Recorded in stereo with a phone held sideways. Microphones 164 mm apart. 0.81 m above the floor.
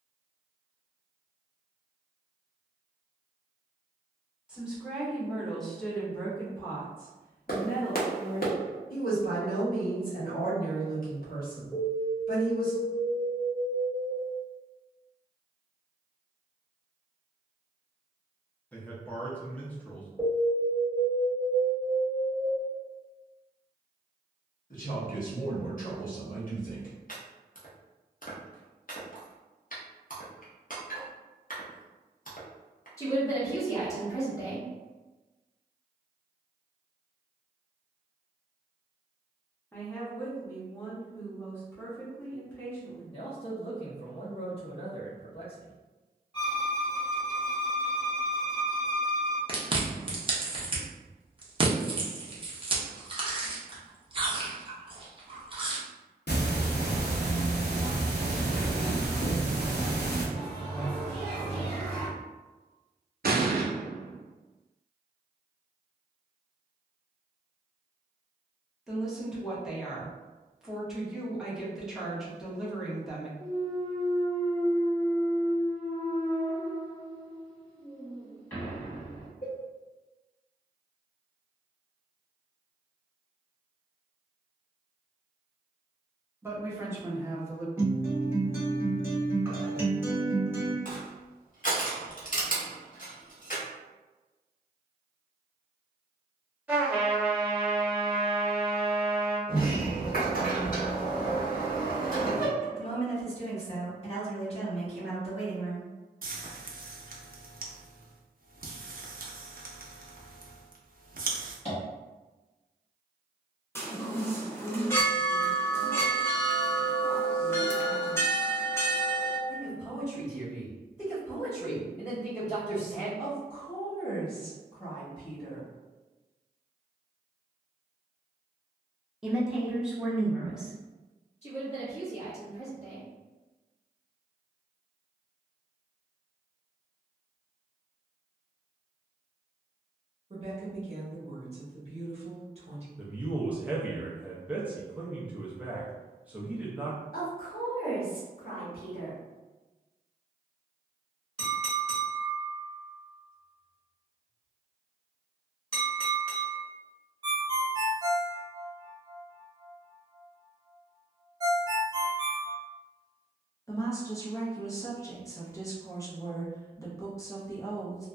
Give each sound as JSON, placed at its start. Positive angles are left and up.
{"t": 4.5, "sound": "a woman speaking", "side_deg": -5, "distance_m": 1.1}
{"t": 7.5, "sound": "a clap", "side_deg": 65, "distance_m": 0.8}
{"t": 8.9, "sound": "a woman speaking", "side_deg": 60, "distance_m": 1.2}
{"t": 11.7, "sound": "an alarm", "side_deg": 10, "distance_m": 1.5}
{"t": 18.7, "sound": "a man speaking", "side_deg": 10, "distance_m": 0.7}
{"t": 20.2, "sound": "an alarm", "side_deg": -10, "distance_m": 1.6}
{"t": 24.7, "sound": "a man speaking", "side_deg": 55, "distance_m": 1.1}
{"t": 27.1, "sound": "chopping", "side_deg": 55, "distance_m": 0.7}
{"t": 33.0, "sound": "a woman speaking", "side_deg": 20, "distance_m": 1.1}
{"t": 39.7, "sound": "a woman speaking", "side_deg": 10, "distance_m": 0.8}
{"t": 43.1, "sound": "a man speaking", "side_deg": 35, "distance_m": 0.6}
{"t": 46.3, "sound": "a violin", "side_deg": 30, "distance_m": 1.4}
{"t": 49.5, "sound": "chewing", "side_deg": -30, "distance_m": 0.7}
{"t": 56.3, "sound": "ticking", "side_deg": 85, "distance_m": 0.5}
{"t": 60.4, "sound": "a bell", "side_deg": 35, "distance_m": 1.3}
{"t": 63.2, "sound": "an explosion", "side_deg": -70, "distance_m": 0.6}
{"t": 68.9, "sound": "a woman speaking", "side_deg": -5, "distance_m": 0.8}
{"t": 73.4, "sound": "a clunk", "side_deg": 10, "distance_m": 1.6}
{"t": 79.4, "sound": "a cowbell", "side_deg": 60, "distance_m": 0.6}
{"t": 86.4, "sound": "a man speaking", "side_deg": -15, "distance_m": 0.7}
{"t": 87.8, "sound": "a guitar", "side_deg": -15, "distance_m": 0.8}
{"t": 90.8, "sound": "crushing", "side_deg": 55, "distance_m": 0.9}
{"t": 96.7, "sound": "a trumpet", "side_deg": -10, "distance_m": 0.9}
{"t": 99.5, "sound": "a sliding door", "side_deg": 55, "distance_m": 1.6}
{"t": 102.6, "sound": "a woman speaking", "side_deg": 40, "distance_m": 1.3}
{"t": 106.2, "sound": "frying", "side_deg": -60, "distance_m": 0.5}
{"t": 111.7, "sound": "tapping", "side_deg": 40, "distance_m": 1.4}
{"t": 113.8, "sound": "a chime", "side_deg": 15, "distance_m": 0.6}
{"t": 119.5, "sound": "a man speaking", "side_deg": 20, "distance_m": 1.3}
{"t": 123.2, "sound": "a woman speaking", "side_deg": 30, "distance_m": 1.5}
{"t": 129.2, "sound": "a woman speaking", "side_deg": -5, "distance_m": 0.8}
{"t": 131.4, "sound": "a woman speaking", "side_deg": 40, "distance_m": 1.4}
{"t": 140.3, "sound": "a woman speaking", "side_deg": -40, "distance_m": 1.1}
{"t": 143.0, "sound": "a man speaking", "side_deg": -10, "distance_m": 0.7}
{"t": 147.1, "sound": "a woman speaking", "side_deg": 60, "distance_m": 1.2}
{"t": 151.4, "sound": "a clink", "side_deg": 5, "distance_m": 1.1}
{"t": 157.2, "sound": "a ringtone", "side_deg": -25, "distance_m": 0.5}
{"t": 163.7, "sound": "a woman speaking", "side_deg": 20, "distance_m": 0.7}